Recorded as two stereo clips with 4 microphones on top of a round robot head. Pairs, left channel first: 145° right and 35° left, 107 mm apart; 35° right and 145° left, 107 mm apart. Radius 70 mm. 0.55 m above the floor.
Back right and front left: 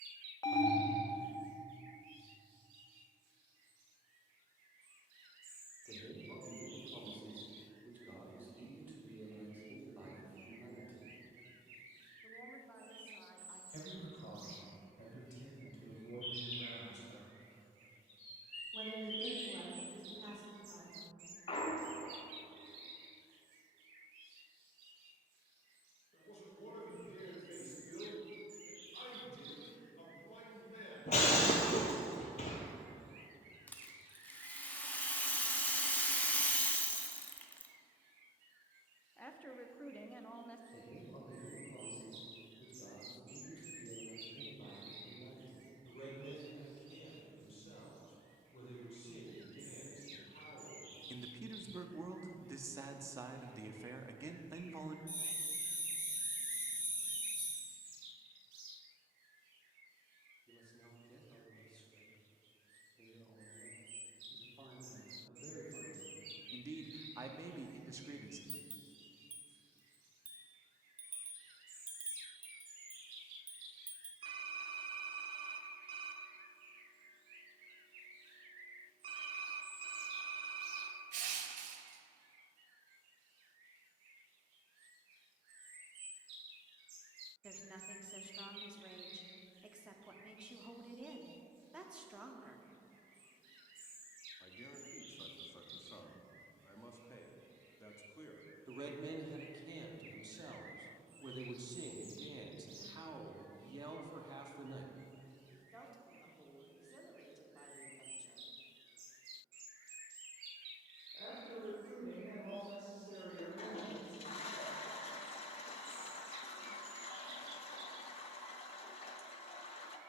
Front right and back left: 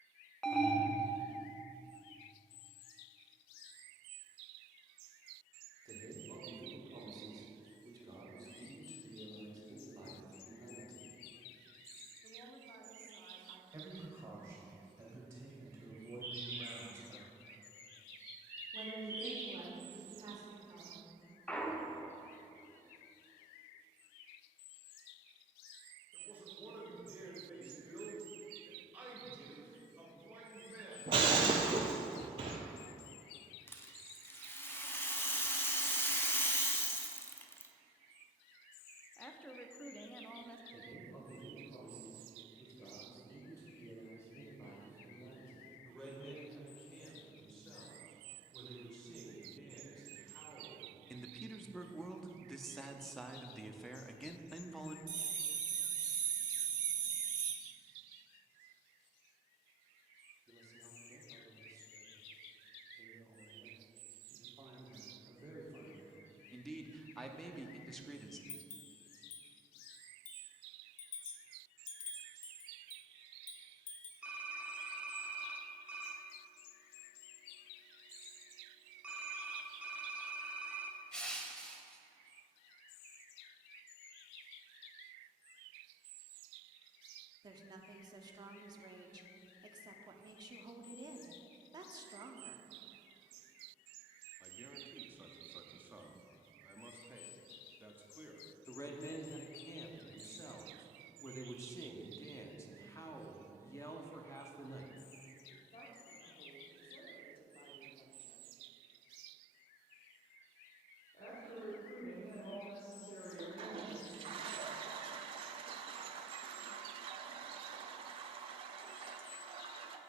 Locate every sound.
0.4 s an alarm: 115° right, 0.8 m
5.8 s a man speaking: 105° left, 1.7 m
12.2 s a woman speaking: 75° right, 1.2 m
13.7 s a man speaking: 150° right, 2.5 m
16.2 s a bird: 145° right, 3 m
18.7 s a woman speaking: 95° left, 2.5 m
21.5 s a clunk: 115° right, 0.8 m
26.1 s a man speaking: 140° right, 2 m
31.1 s breaking glass: 170° right, 0.9 m
33.7 s a rattle: 85° right, 0.7 m
39.2 s a woman speaking: 95° right, 0.6 m
40.7 s a man speaking: 100° right, 2.5 m
45.9 s a man speaking: 120° right, 2.5 m
51.1 s a man speaking: 50° left, 0.6 m
55.1 s a bell: 145° left, 1.3 m
60.5 s a man speaking: 140° left, 1.3 m
64.3 s a man speaking: 85° left, 1.8 m
66.5 s a man speaking: 50° left, 0.8 m
68.5 s a bell: 40° right, 0.8 m
74.2 s typing on a keyboard: 70° left, 0.8 m
81.1 s crushing: 50° left, 0.6 m
87.4 s a woman speaking: 115° left, 0.8 m
94.4 s a man speaking: 165° right, 0.9 m
98.7 s a man speaking: 15° left, 0.9 m
105.5 s a woman speaking: 50° right, 1.2 m
111.1 s a woman speaking: 10° right, 1.7 m
113.4 s a toilet flushing: 175° right, 0.5 m